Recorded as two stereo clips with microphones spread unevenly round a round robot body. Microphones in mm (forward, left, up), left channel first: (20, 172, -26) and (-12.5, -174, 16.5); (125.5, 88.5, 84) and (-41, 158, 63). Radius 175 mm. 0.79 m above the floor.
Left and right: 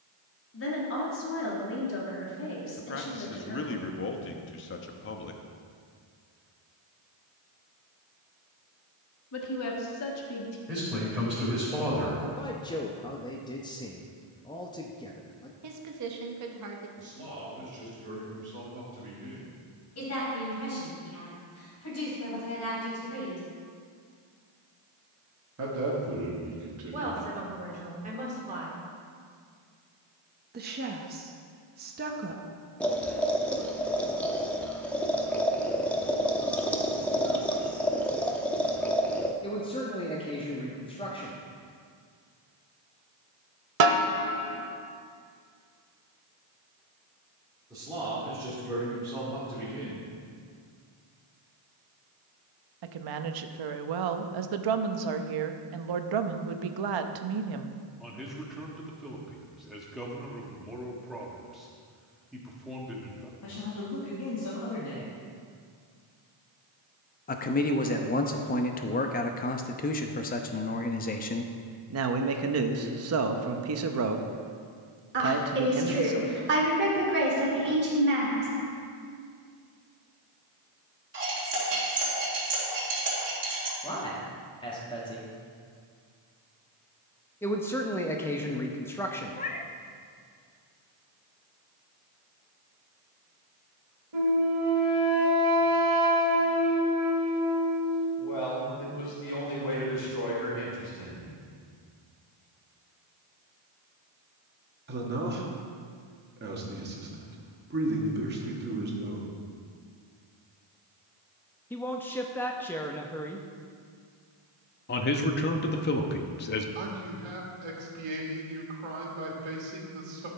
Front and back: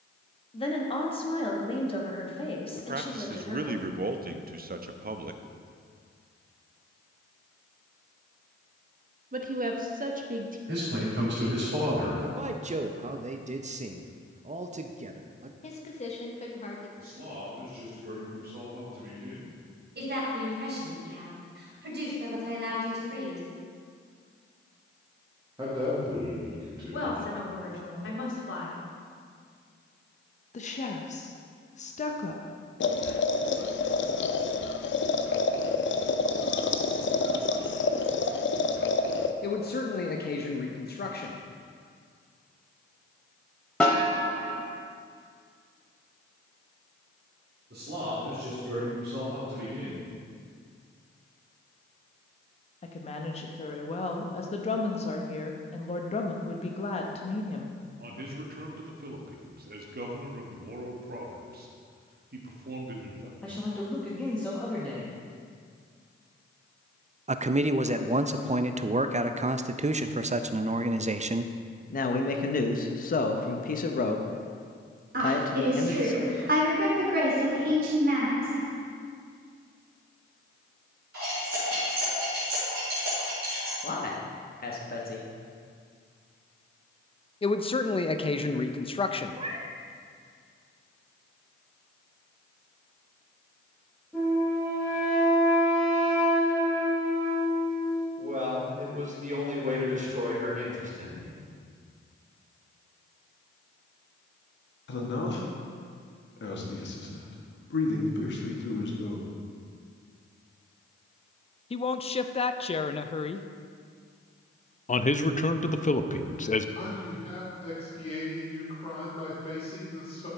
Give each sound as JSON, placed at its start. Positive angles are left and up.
{"t": 0.5, "sound": "a woman speaking", "azimuth_deg": 40, "distance_m": 1.8}
{"t": 2.8, "sound": "a man speaking", "azimuth_deg": 135, "distance_m": 0.7}
{"t": 9.3, "sound": "a woman speaking", "azimuth_deg": 125, "distance_m": 1.2}
{"t": 10.7, "sound": "a man speaking", "azimuth_deg": 175, "distance_m": 3.5}
{"t": 12.4, "sound": "a man speaking", "azimuth_deg": 150, "distance_m": 0.6}
{"t": 15.6, "sound": "a woman speaking", "azimuth_deg": -70, "distance_m": 1.1}
{"t": 17.0, "sound": "a man speaking", "azimuth_deg": -155, "distance_m": 3.5}
{"t": 19.9, "sound": "a woman speaking", "azimuth_deg": 135, "distance_m": 4.0}
{"t": 25.6, "sound": "a man speaking", "azimuth_deg": -145, "distance_m": 1.5}
{"t": 26.9, "sound": "a woman speaking", "azimuth_deg": -25, "distance_m": 2.0}
{"t": 30.5, "sound": "a woman speaking", "azimuth_deg": -40, "distance_m": 0.8}
{"t": 32.8, "sound": "boiling", "azimuth_deg": 0, "distance_m": 0.6}
{"t": 39.4, "sound": "a man speaking", "azimuth_deg": 15, "distance_m": 0.8}
{"t": 43.8, "sound": "a snare drum", "azimuth_deg": -105, "distance_m": 1.0}
{"t": 47.7, "sound": "a man speaking", "azimuth_deg": 180, "distance_m": 2.5}
{"t": 52.8, "sound": "a woman speaking", "azimuth_deg": -80, "distance_m": 0.7}
{"t": 58.0, "sound": "a man speaking", "azimuth_deg": 170, "distance_m": 1.4}
{"t": 63.4, "sound": "a man speaking", "azimuth_deg": 65, "distance_m": 1.7}
{"t": 67.3, "sound": "a man speaking", "azimuth_deg": 130, "distance_m": 0.6}
{"t": 71.9, "sound": "a man speaking", "azimuth_deg": -55, "distance_m": 0.7}
{"t": 75.1, "sound": "a woman speaking", "azimuth_deg": -160, "distance_m": 2.0}
{"t": 81.1, "sound": "cutlery clinking", "azimuth_deg": -155, "distance_m": 3.5}
{"t": 83.8, "sound": "a man speaking", "azimuth_deg": 10, "distance_m": 1.5}
{"t": 87.4, "sound": "a man speaking", "azimuth_deg": 20, "distance_m": 0.7}
{"t": 89.3, "sound": "a cat meowing", "azimuth_deg": 135, "distance_m": 0.6}
{"t": 94.1, "sound": "a flute", "azimuth_deg": -115, "distance_m": 1.8}
{"t": 98.2, "sound": "a man speaking", "azimuth_deg": 115, "distance_m": 3.0}
{"t": 104.9, "sound": "a man speaking", "azimuth_deg": -35, "distance_m": 1.6}
{"t": 111.7, "sound": "a man speaking", "azimuth_deg": 20, "distance_m": 0.6}
{"t": 114.9, "sound": "a man speaking", "azimuth_deg": 30, "distance_m": 0.7}
{"t": 116.8, "sound": "a man speaking", "azimuth_deg": -85, "distance_m": 1.9}